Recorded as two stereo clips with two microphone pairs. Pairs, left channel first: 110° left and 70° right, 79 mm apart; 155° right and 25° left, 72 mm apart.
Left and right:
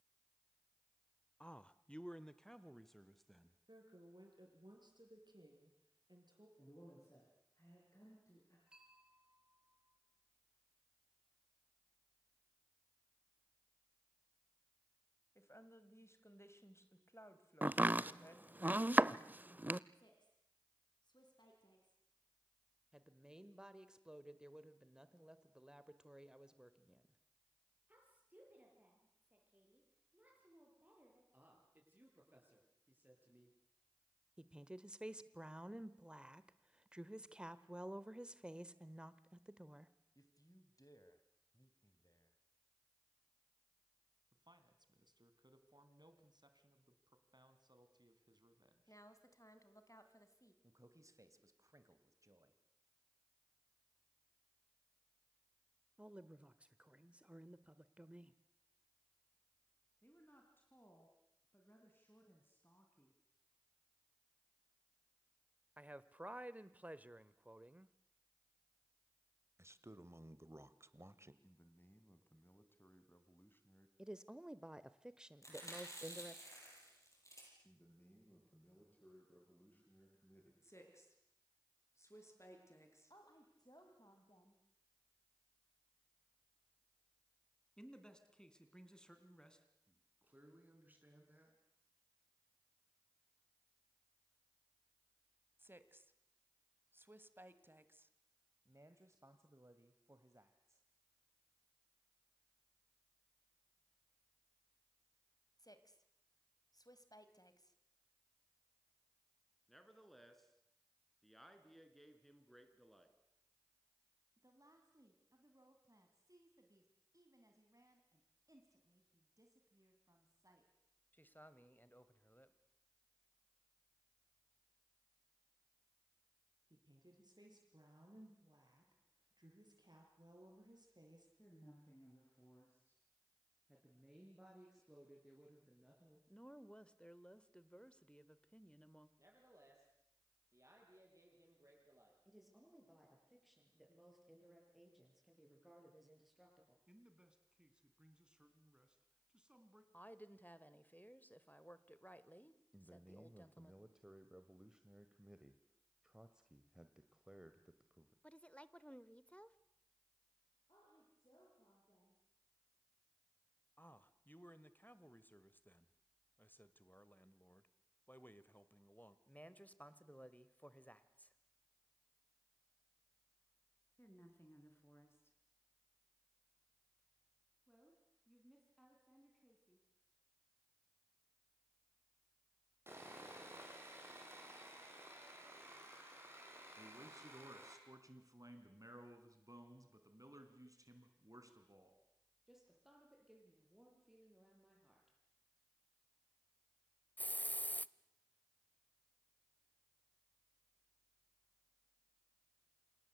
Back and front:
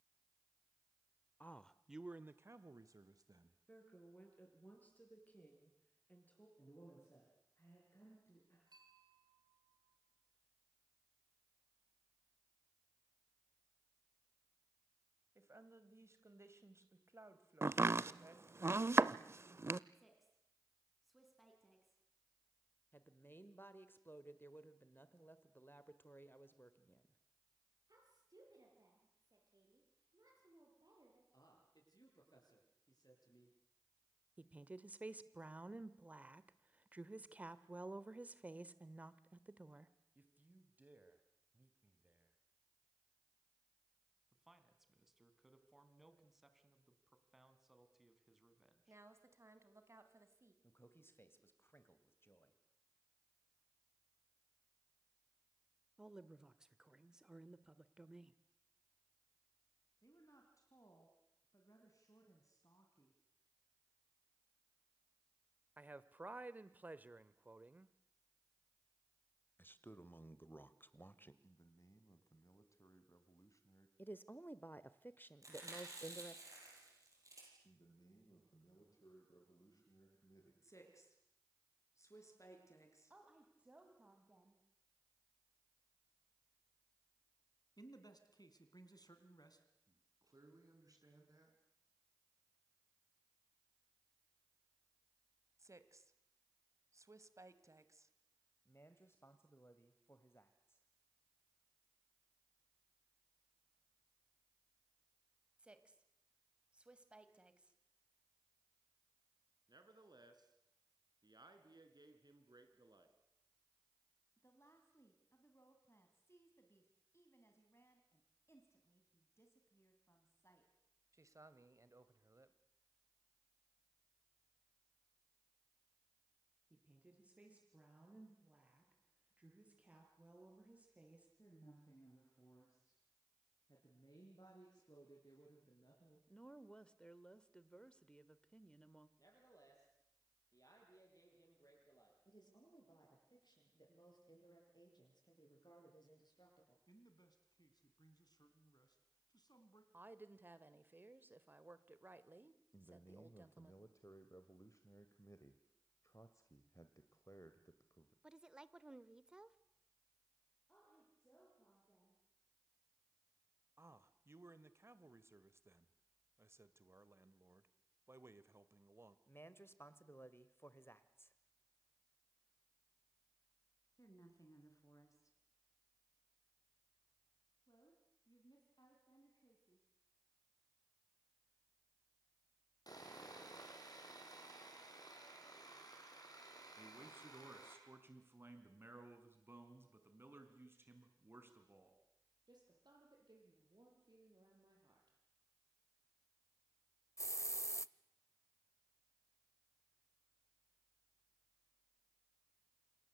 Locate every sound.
1.4 s a man speaking: 170° left, 0.9 m; by 3.6 s 20° left, 1.9 m
3.7 s a woman speaking: 90° right, 6.5 m
6.6 s a man speaking: 150° left, 7 m
8.7 s a bell: 10° left, 4 m
15.3 s a woman speaking: 65° left, 2.5 m
17.6 s chopping: 10° right, 0.6 m
19.9 s a woman speaking: 115° left, 3.5 m
22.9 s a woman speaking: 140° right, 1.6 m
27.9 s a woman speaking: straight ahead, 8.5 m
31.3 s a man speaking: 135° right, 8 m
34.4 s a woman speaking: 5° right, 1.1 m
40.1 s a man speaking: 85° left, 3 m
44.3 s a man speaking: 60° right, 3 m
48.9 s a woman speaking: 70° left, 2.5 m
50.6 s a man speaking: 105° right, 2.5 m
56.0 s a man speaking: 35° right, 1.0 m
60.0 s a woman speaking: 170° left, 3.5 m
65.8 s a man speaking: 15° right, 1.0 m
69.6 s a man speaking: 105° right, 1.3 m
71.4 s a man speaking: 170° left, 2.5 m
74.0 s a woman speaking: 140° right, 0.9 m
75.4 s chewing: 65° left, 8.5 m
77.6 s a man speaking: 175° left, 9.5 m
80.6 s a woman speaking: 160° left, 6 m
83.1 s a woman speaking: 95° left, 3 m
87.8 s a man speaking: 170° right, 3 m
89.9 s a man speaking: 5° right, 5 m
95.6 s a woman speaking: 10° right, 1.7 m
98.7 s a man speaking: 110° right, 1.5 m
105.6 s a woman speaking: 95° left, 2.5 m
109.7 s a man speaking: 25° left, 3.5 m
114.4 s a woman speaking: 110° right, 3 m
121.1 s a man speaking: 50° left, 1.7 m
126.7 s a woman speaking: 45° right, 7.5 m
131.4 s a woman speaking: 160° left, 6 m
133.7 s a woman speaking: 155° right, 5 m
136.3 s a woman speaking: 155° left, 1.2 m
139.2 s a man speaking: 120° right, 9 m
142.2 s a woman speaking: 160° right, 8 m
146.9 s a man speaking: 150° right, 3 m
149.9 s a woman speaking: 60° left, 1.5 m
152.7 s a man speaking: 150° right, 1.5 m
158.2 s a woman speaking: 80° left, 0.9 m
160.7 s a woman speaking: 130° left, 10 m
163.8 s a man speaking: 55° left, 1.3 m
169.3 s a man speaking: 170° left, 1.5 m
174.0 s a woman speaking: 165° left, 4.5 m
177.7 s a woman speaking: 160° right, 4 m
182.9 s sawing: 130° right, 4.5 m
186.8 s a man speaking: 30° right, 4 m
192.5 s a woman speaking: 15° left, 8.5 m
197.2 s a hiss: 170° left, 0.5 m